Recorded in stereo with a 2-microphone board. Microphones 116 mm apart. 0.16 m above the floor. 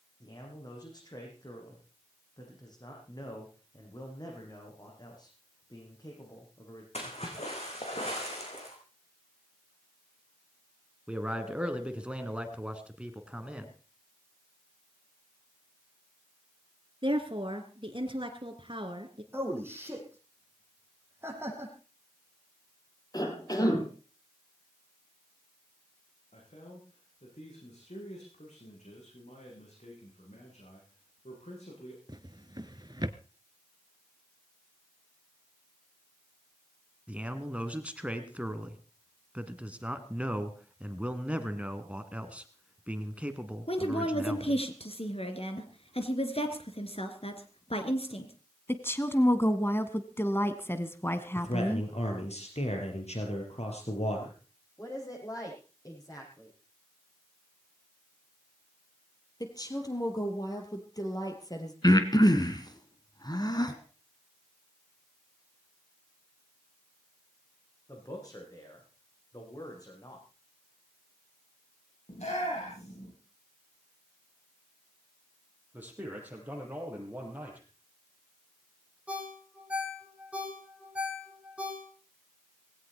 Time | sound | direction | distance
0.2 | a man speaking | 35° left (ahead or behind) | 7 m
7.0 | a splash | 65° left (ahead or behind) | 5.5 m
11.1 | a man speaking | 10° right (ahead or behind) | 2 m
17.0 | a woman speaking | 45° right (ahead or behind) | 3 m
19.3 | a man speaking | 20° right (ahead or behind) | 6 m
23.1 | a cough | 35° left (ahead or behind) | 4 m
26.3 | a man speaking | 85° left | 9.5 m
32.1 | a drawer | 40° right (ahead or behind) | 1.0 m
37.1 | a man speaking | 10° right (ahead or behind) | 1.9 m
43.7 | a woman speaking | 60° left (ahead or behind) | 2.5 m
48.7 | a woman speaking | 20° left (ahead or behind) | 1.1 m
51.4 | a man speaking | 70° left (ahead or behind) | 4.5 m
54.8 | a woman speaking | 30° left (ahead or behind) | 7 m
59.4 | a woman speaking | 35° left (ahead or behind) | 3.5 m
61.8 | breathing | 35° left (ahead or behind) | 1.9 m
67.9 | a man speaking | 35° left (ahead or behind) | 8.5 m
72.1 | a shout | 75° left (ahead or behind) | 4 m
75.7 | a man speaking | 15° right (ahead or behind) | 6 m
79.1 | a ringtone | 10° right (ahead or behind) | 4.5 m